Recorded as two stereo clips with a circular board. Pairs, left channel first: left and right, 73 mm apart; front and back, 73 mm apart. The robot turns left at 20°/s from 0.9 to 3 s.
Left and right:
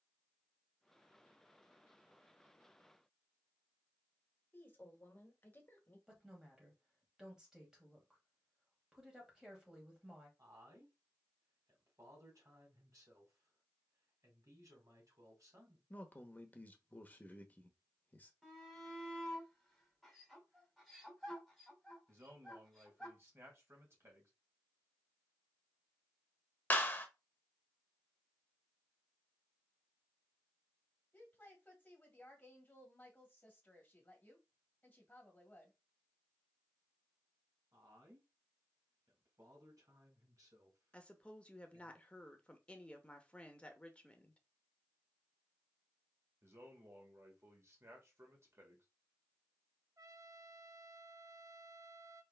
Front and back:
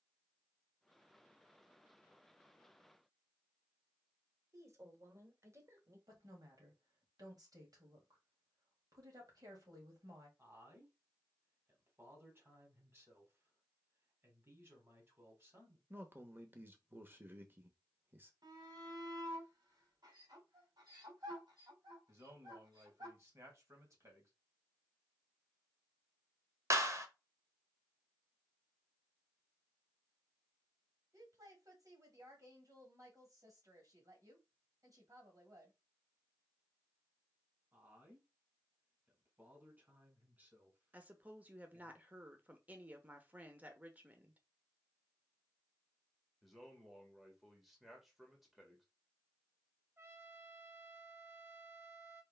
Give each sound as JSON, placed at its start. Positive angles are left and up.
{"t": 4.5, "sound": "a woman speaking", "azimuth_deg": 145, "distance_m": 1.7}
{"t": 6.1, "sound": "a woman speaking", "azimuth_deg": -170, "distance_m": 2.5}
{"t": 10.4, "sound": "a man speaking", "azimuth_deg": -125, "distance_m": 2.5}
{"t": 15.9, "sound": "a man speaking", "azimuth_deg": 140, "distance_m": 1.0}
{"t": 18.4, "sound": "a shout", "azimuth_deg": 180, "distance_m": 2.5}
{"t": 22.1, "sound": "a man speaking", "azimuth_deg": -140, "distance_m": 2.5}
{"t": 26.7, "sound": "a clap", "azimuth_deg": 150, "distance_m": 0.9}
{"t": 31.1, "sound": "a woman speaking", "azimuth_deg": 160, "distance_m": 2.0}
{"t": 37.7, "sound": "a man speaking", "azimuth_deg": -115, "distance_m": 3.0}
{"t": 40.9, "sound": "a woman speaking", "azimuth_deg": 145, "distance_m": 0.9}
{"t": 46.4, "sound": "a man speaking", "azimuth_deg": -95, "distance_m": 1.6}
{"t": 50.0, "sound": "a trumpet", "azimuth_deg": -125, "distance_m": 0.8}